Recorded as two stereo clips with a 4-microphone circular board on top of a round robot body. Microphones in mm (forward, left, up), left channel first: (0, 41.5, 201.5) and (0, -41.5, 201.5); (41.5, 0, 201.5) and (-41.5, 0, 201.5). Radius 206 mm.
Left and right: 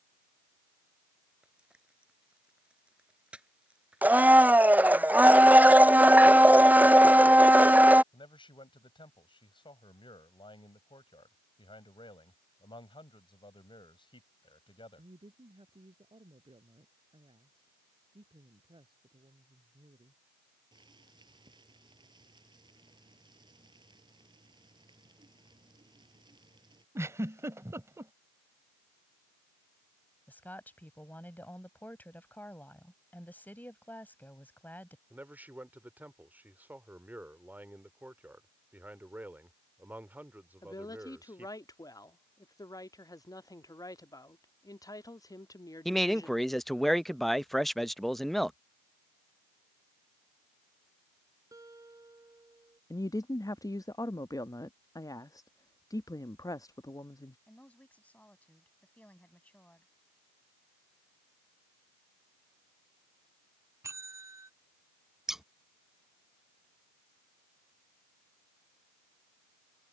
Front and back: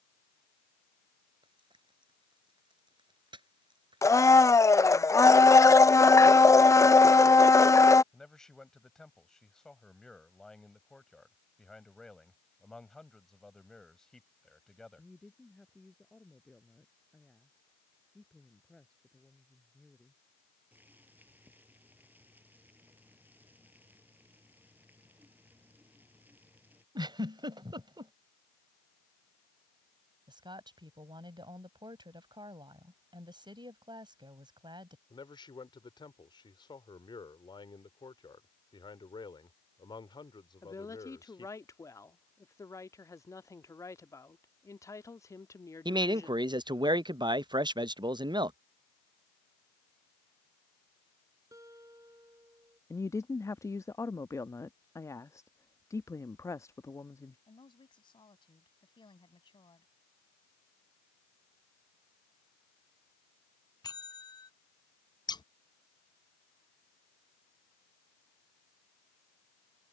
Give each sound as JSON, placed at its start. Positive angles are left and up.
{"t": 1.4, "sound": "frying", "azimuth_deg": -165}
{"t": 4.0, "sound": "a blender", "azimuth_deg": -30}
{"t": 8.1, "sound": "a man speaking", "azimuth_deg": 85}
{"t": 15.0, "sound": "a woman speaking", "azimuth_deg": -80}
{"t": 20.7, "sound": "boiling", "azimuth_deg": -110}
{"t": 26.9, "sound": "a giggle", "azimuth_deg": -150}
{"t": 30.3, "sound": "a woman speaking", "azimuth_deg": 160}
{"t": 35.1, "sound": "a man speaking", "azimuth_deg": -20}
{"t": 40.6, "sound": "a woman speaking", "azimuth_deg": 50}
{"t": 45.9, "sound": "a man speaking", "azimuth_deg": 180}
{"t": 51.5, "sound": "a guitar", "azimuth_deg": -135}
{"t": 52.9, "sound": "a woman speaking", "azimuth_deg": 50}
{"t": 57.5, "sound": "a woman speaking", "azimuth_deg": 15}
{"t": 63.8, "sound": "a bell", "azimuth_deg": -35}
{"t": 65.3, "sound": "scissors", "azimuth_deg": -5}